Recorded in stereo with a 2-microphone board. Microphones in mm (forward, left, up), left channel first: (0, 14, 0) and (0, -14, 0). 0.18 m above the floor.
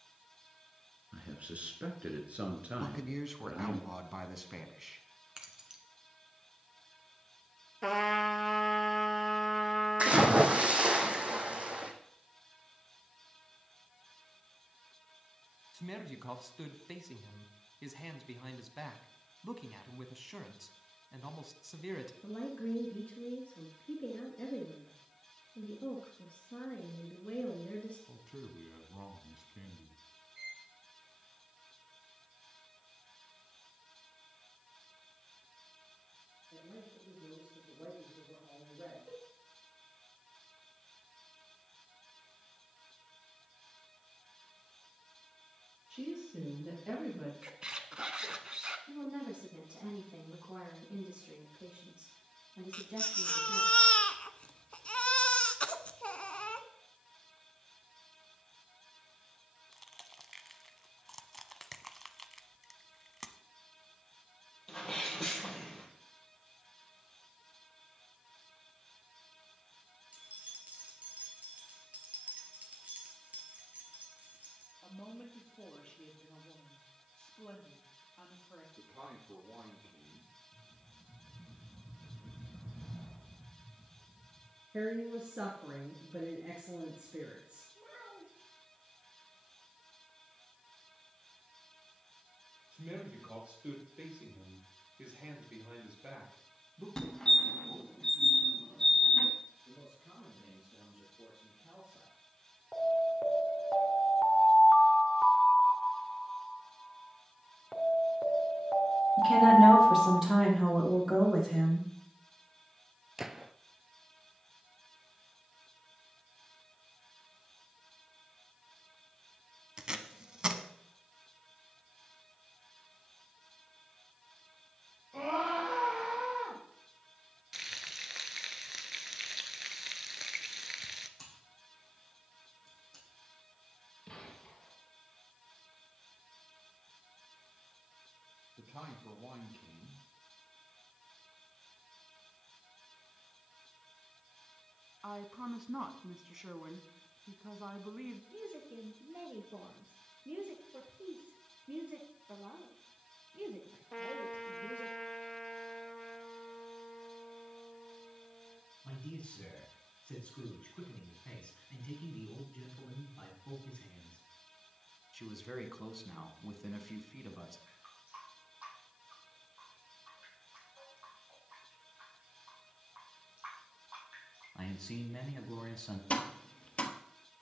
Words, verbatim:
I have suspected it some time. Buccaneers were outlawed by the Spanish. Smerdyakov stood facing him, his hands behind his back, looking at him with assurance and almost severity. The light green beech leaves were peeping out everywhere, and the oaks were sighing and bewailing their dis- Oh, terribly I have wronged Miss Candy. At length it was noticed that the whitewater were all red. She assumed that everybody... You will never submit to anything requiring industry and patience, and the suggestion of that... A moment before she had been a woman, splendid, unafraid. The time for wine came. Harry was suffering, but in excellent spirits. Smerdyakov stood facing him, his hands behind his back. Look. The most common vein stones are quartz and calcite. I cannot know for some time how it will go with him. The time for wine came. I promise not, Mister Sherwin, because I believe... Music in many forms. Music for peace. Music for love. Music for hate. Music... My dear sir, said Scrooge, quickening his pace, and taking the old gentleman by both his hands. She was very close now, within a few feet of us. I had seen many a glorious sun.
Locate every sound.
1.1 s a man speaking: 60° right (ahead or behind), 2 m; by 3.8 s 50° right (ahead or behind), 3 m
2.8 s a man speaking: 10° right (ahead or behind), 1.2 m
5.4 s keys jangling: 30° right (ahead or behind), 1.7 m
7.8 s a trumpet: 5° left (ahead or behind), 0.9 m
10.0 s a splash: 60° right (ahead or behind), 1.5 m
15.7 s a man speaking: 5° right (ahead or behind), 1.1 m
22.2 s a woman speaking: 50° left (ahead or behind), 1.9 m
28.1 s a man speaking: 20° right (ahead or behind), 1.1 m
30.4 s a violin: 35° right (ahead or behind), 4 m
36.5 s a man speaking: 50° right (ahead or behind), 6 m
39.1 s a cowbell: 50° right (ahead or behind), 5.5 m
45.9 s a woman speaking: 20° right (ahead or behind), 6 m
47.4 s a squeak: 30° right (ahead or behind), 1.1 m
48.9 s a woman speaking: 40° right (ahead or behind), 7 m
52.7 s a baby crying: 50° left (ahead or behind), 0.8 m
59.7 s crushing: centre (ahead or behind), 0.7 m
64.7 s a sneeze: 20° left (ahead or behind), 5 m
70.1 s keys jangling: 70° right (ahead or behind), 2.5 m
74.8 s a woman speaking: 35° left (ahead or behind), 4 m
78.8 s a man speaking: 80° right, 8.5 m
80.5 s a rattle: 10° left (ahead or behind), 8 m
84.7 s a woman speaking: 60° right (ahead or behind), 2.0 m
87.8 s a child speaking: 80° right, 5.5 m
92.7 s a man speaking: 45° right (ahead or behind), 4.5 m
97.0 s a fire alarm: 20° left (ahead or behind), 2.5 m
99.7 s a man speaking: 10° right (ahead or behind), 5.5 m
102.7 s an alarm: 35° left (ahead or behind), 1.9 m
109.2 s a woman speaking: 5° right (ahead or behind), 7 m
113.2 s a gunshot: 20° right (ahead or behind), 0.6 m
119.8 s tape being pulled: 35° right (ahead or behind), 1.0 m
125.1 s a scream: 30° right (ahead or behind), 4.5 m
127.5 s frying: 5° right (ahead or behind), 0.9 m
131.2 s scissors: 10° left (ahead or behind), 5.5 m
134.1 s a gunshot: 30° left (ahead or behind), 3.5 m
138.6 s a man speaking: 60° right (ahead or behind), 3 m
145.0 s a woman speaking: 15° right (ahead or behind), 1.3 m
148.3 s a woman speaking: 70° right (ahead or behind), 2.5 m
153.9 s a trumpet: 15° left (ahead or behind), 0.9 m
158.8 s a man speaking: 50° left (ahead or behind), 4 m
165.1 s a man speaking: centre (ahead or behind), 1.5 m
167.7 s a running tap: 75° right (ahead or behind), 3.5 m
174.6 s a man speaking: 10° left (ahead or behind), 1.4 m
176.1 s tapping: 50° left (ahead or behind), 1.2 m